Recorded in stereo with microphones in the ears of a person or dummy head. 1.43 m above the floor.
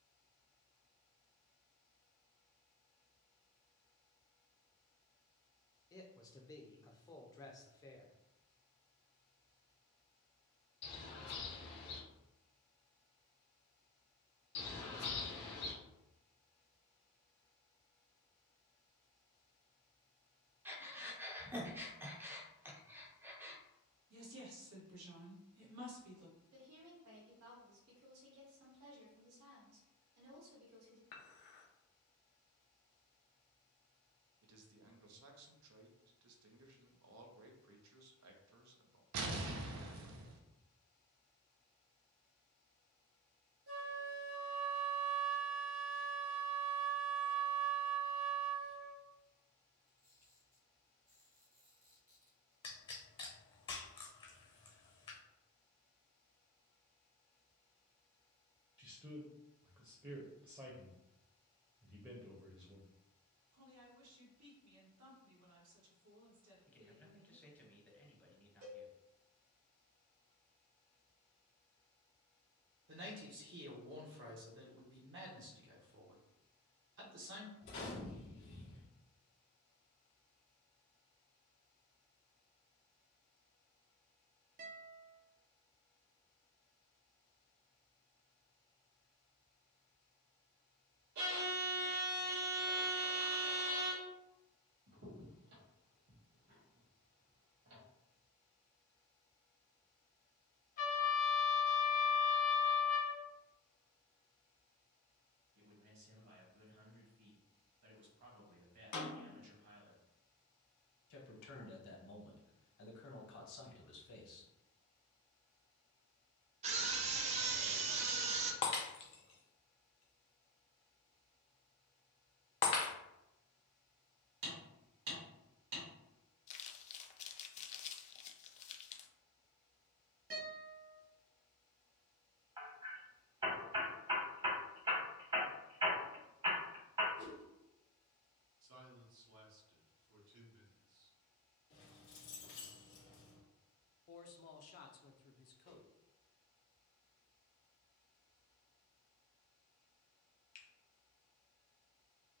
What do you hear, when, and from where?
5.9 s a man speaking: 15° left (ahead or behind), 0.6 m
10.8 s a bird: 55° left (ahead or behind), 1.9 m
14.6 s a bird: 80° left, 1.4 m
20.6 s breathing: 10° right (ahead or behind), 0.8 m
24.1 s a woman speaking: 90° right, 1.5 m
26.5 s a woman speaking: 85° right, 1.9 m
31.1 s dishes clattering: 40° left (ahead or behind), 0.8 m
34.4 s a man speaking: 80° right, 0.8 m
39.1 s an explosion: 70° right (ahead or behind), 0.5 m
43.7 s a flute: 80° right, 1.9 m
49.9 s a camera shutter: 5° right (ahead or behind), 1.2 m
52.6 s a pop: 30° left (ahead or behind), 0.7 m
58.8 s a man speaking: 20° right (ahead or behind), 0.7 m
63.5 s a woman speaking: 75° right (ahead or behind), 1.4 m
66.7 s a man speaking: 5° left (ahead or behind), 1.1 m
68.6 s a cowbell: 50° right (ahead or behind), 1.8 m
72.9 s a man speaking: 60° right (ahead or behind), 1.1 m
77.6 s a gunshot: 60° left (ahead or behind), 2.0 m
84.6 s a guitar: 40° right (ahead or behind), 0.6 m
91.2 s a violin: 80° right, 2 m
94.9 s a crack: 70° right (ahead or behind), 1.9 m
100.8 s a trumpet: 40° left (ahead or behind), 1.3 m
105.5 s a man speaking: 55° right (ahead or behind), 1.5 m
108.9 s a snare drum: 55° left (ahead or behind), 1.1 m
111.1 s a man speaking: 65° left (ahead or behind), 1.2 m
116.6 s a scream: 35° right (ahead or behind), 0.7 m
118.6 s breaking glass: 25° left (ahead or behind), 0.5 m
124.4 s hammering: 65° right (ahead or behind), 1.7 m
126.5 s crumpling: 35° left (ahead or behind), 0.5 m
130.3 s a guitar: 55° right (ahead or behind), 1.7 m
132.6 s hammering: 20° right (ahead or behind), 1.4 m
137.2 s a whoosh: 50° right (ahead or behind), 1.9 m
138.6 s a man speaking: 70° right (ahead or behind), 1.2 m
141.7 s keys jangling: 75° left (ahead or behind), 1.9 m
144.1 s a man speaking: 50° left (ahead or behind), 0.5 m
145.6 s a whoosh: 15° right (ahead or behind), 1.1 m
150.6 s a finger snap: 45° left (ahead or behind), 0.8 m